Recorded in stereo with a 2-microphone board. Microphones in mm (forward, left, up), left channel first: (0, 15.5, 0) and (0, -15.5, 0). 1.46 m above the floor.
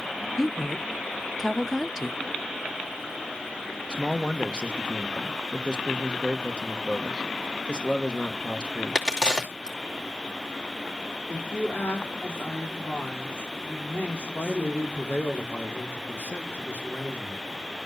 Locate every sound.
0.4 s a woman speaking: 10° left (ahead or behind), 1.0 m
3.9 s a man speaking: 30° left (ahead or behind), 1.3 m
8.9 s a crack: 20° left (ahead or behind), 2.5 m
11.3 s a woman speaking: 90° left, 4.5 m
14.3 s a man speaking: 75° left (ahead or behind), 2.5 m